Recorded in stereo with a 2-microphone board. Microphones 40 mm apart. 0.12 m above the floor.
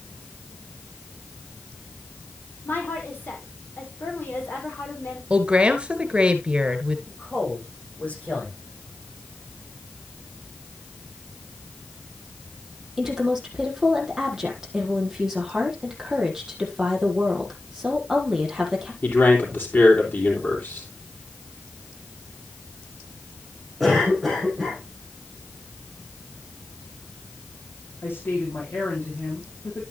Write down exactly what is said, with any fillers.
My heart is set, as firmly as ever heart of man. Old Grandfather Greybeard with cold was killing. Into the most pitiful and abject it will infuse a heart and courage to defy the world, so only it have the cap- He drank of the spirit of the universe. I stated my errand to him with a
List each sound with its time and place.
2.6 s a woman speaking: 60° left (ahead or behind), 5.5 m
5.3 s a woman speaking: 25° right (ahead or behind), 1.6 m
7.1 s a woman speaking: 35° left (ahead or behind), 6.5 m
13.0 s a woman speaking: 10° right (ahead or behind), 3.5 m
19.0 s a man speaking: 50° left (ahead or behind), 3 m
23.8 s a cough: centre (ahead or behind), 5.5 m
28.0 s a woman speaking: 65° left (ahead or behind), 5 m